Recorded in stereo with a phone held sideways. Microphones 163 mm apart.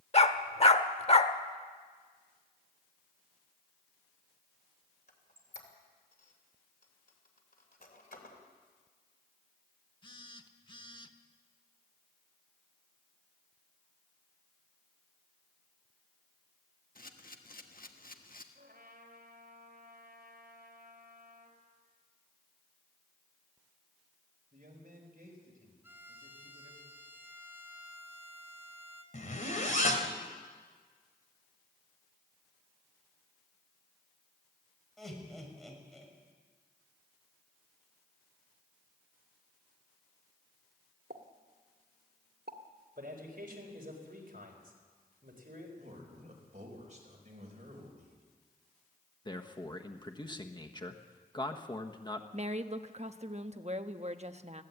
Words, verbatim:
The young man gazed at him as if he would have... But education is of three kinds: material... Lord, what a bore stopping with her will be. Therefore, in producing nature, God formed not... Mary looked across the room to where we were just now.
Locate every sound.
0.1 s a dog barking: 40° left (ahead or behind), 1.0 m
5.1 s a squeak: 65° left (ahead or behind), 3 m
10.0 s a phone buzzing: 30° left (ahead or behind), 1.0 m
16.9 s a camera shutter: 65° left (ahead or behind), 1.4 m
18.6 s a trumpet: 65° right (ahead or behind), 3 m
24.5 s a man speaking: 55° right (ahead or behind), 5 m
25.8 s a violin: 15° right (ahead or behind), 1.7 m
29.1 s a zipper: 50° left (ahead or behind), 2 m
35.0 s laughter: centre (ahead or behind), 5.5 m
41.1 s a pop: 75° right (ahead or behind), 1.5 m
43.0 s a man speaking: 60° right (ahead or behind), 4.5 m
45.8 s a man speaking: 45° right (ahead or behind), 5.5 m
49.2 s a man speaking: 30° left (ahead or behind), 1.3 m
52.3 s a woman speaking: 45° right (ahead or behind), 0.9 m